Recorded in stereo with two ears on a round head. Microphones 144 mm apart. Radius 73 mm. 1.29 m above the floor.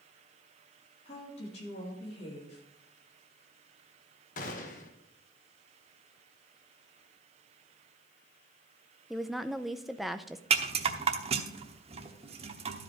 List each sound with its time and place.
1.1 s a woman speaking: 35° left (ahead or behind), 3.5 m
4.4 s a gunshot: 50° left (ahead or behind), 1.4 m
9.1 s a woman speaking: centre (ahead or behind), 0.5 m
10.5 s a rattle: 35° right (ahead or behind), 1.0 m